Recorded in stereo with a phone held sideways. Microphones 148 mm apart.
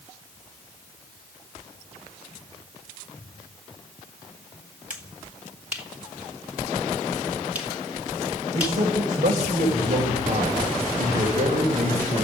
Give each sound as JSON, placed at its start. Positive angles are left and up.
{"t": 4.9, "sound": "a finger snap", "side_deg": -10, "distance_m": 2.0}
{"t": 8.5, "sound": "a man speaking", "side_deg": -60, "distance_m": 5.0}